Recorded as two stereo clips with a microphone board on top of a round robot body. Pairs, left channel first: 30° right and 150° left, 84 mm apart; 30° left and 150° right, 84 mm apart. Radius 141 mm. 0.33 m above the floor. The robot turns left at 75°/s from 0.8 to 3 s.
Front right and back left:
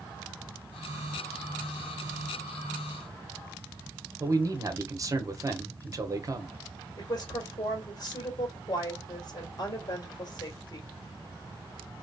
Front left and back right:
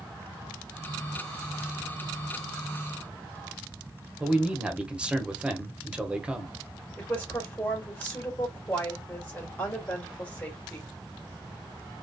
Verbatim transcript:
But we need not be concerned with them until they come. It was performed with suitable quietness and uneventful safety.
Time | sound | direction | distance
4.2 | a man speaking | 140° left | 1.1 m
7.0 | a woman speaking | 35° right | 2 m